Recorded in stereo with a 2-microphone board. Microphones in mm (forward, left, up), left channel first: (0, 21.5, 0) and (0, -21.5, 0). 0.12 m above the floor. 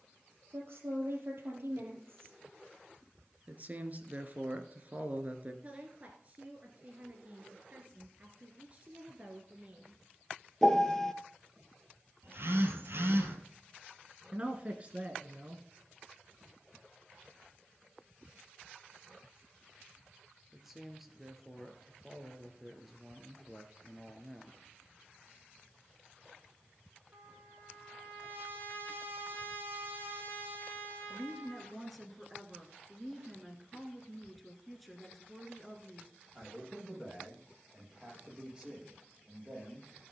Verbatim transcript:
Look slowly for twenty minutes. It seems, therefore, to follow that the pillar collects two or three hundred names of persons asking each to give a bow with the name. And I'll fix that, you know. It seems, therefore, to follow that there is one intellect in all men. Leave him at once and forever. Leave him and come with me to a future that is worthy of you. I opened the bag and packed the boots in, and then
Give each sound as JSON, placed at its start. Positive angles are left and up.
{"t": 0.5, "sound": "a woman speaking", "side_deg": -60, "distance_m": 3.0}
{"t": 3.5, "sound": "a man speaking", "side_deg": -40, "distance_m": 1.5}
{"t": 5.6, "sound": "a woman speaking", "side_deg": -30, "distance_m": 1.6}
{"t": 10.6, "sound": "a piano", "side_deg": 10, "distance_m": 0.9}
{"t": 12.2, "sound": "a phone buzzing", "side_deg": -60, "distance_m": 2.0}
{"t": 14.3, "sound": "a man speaking", "side_deg": -30, "distance_m": 1.2}
{"t": 20.5, "sound": "a man speaking", "side_deg": -5, "distance_m": 2.0}
{"t": 27.1, "sound": "a trumpet", "side_deg": -50, "distance_m": 2.5}
{"t": 31.1, "sound": "a woman speaking", "side_deg": 0, "distance_m": 1.6}
{"t": 36.4, "sound": "a man speaking", "side_deg": -15, "distance_m": 5.5}